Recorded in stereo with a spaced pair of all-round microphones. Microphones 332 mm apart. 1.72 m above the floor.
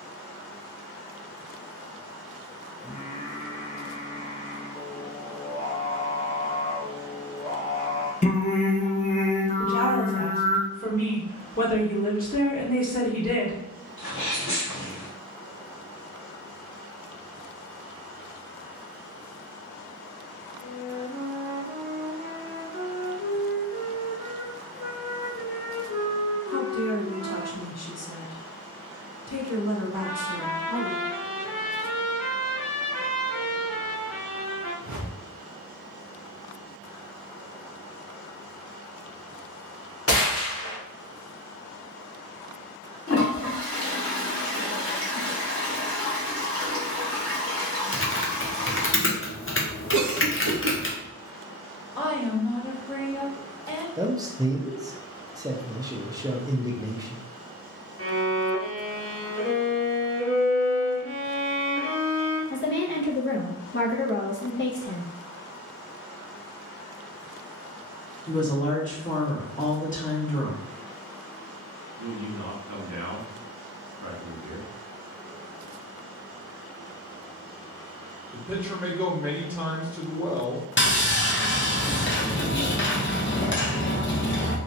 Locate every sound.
2.8 s singing: 20° left (ahead or behind), 0.6 m
8.2 s singing: 20° left (ahead or behind), 0.5 m
9.6 s a woman speaking: 25° left (ahead or behind), 1.6 m
14.0 s a sneeze: 35° left (ahead or behind), 1.6 m
20.6 s a flute: 35° left (ahead or behind), 1.6 m
26.5 s a woman speaking: 50° left (ahead or behind), 0.9 m
29.9 s a trumpet: 5° right (ahead or behind), 1.5 m
34.8 s a whoosh: 60° right (ahead or behind), 0.6 m
40.1 s a gunshot: 45° left (ahead or behind), 1.2 m
43.1 s a toilet flushing: 35° left (ahead or behind), 1.3 m
47.9 s typing on a keyboard: 40° left (ahead or behind), 0.6 m
49.9 s a cough: 60° right (ahead or behind), 0.6 m
52.0 s a woman speaking: 15° left (ahead or behind), 1.2 m
54.0 s a man speaking: 10° right (ahead or behind), 0.5 m
58.0 s a violin: 40° left (ahead or behind), 0.7 m
62.5 s a woman speaking: 35° left (ahead or behind), 0.6 m
68.3 s a woman speaking: 25° left (ahead or behind), 1.4 m
72.0 s a man speaking: 60° right (ahead or behind), 0.9 m
78.3 s a man speaking: 5° right (ahead or behind), 1.2 m
80.8 s sawing: 35° left (ahead or behind), 0.7 m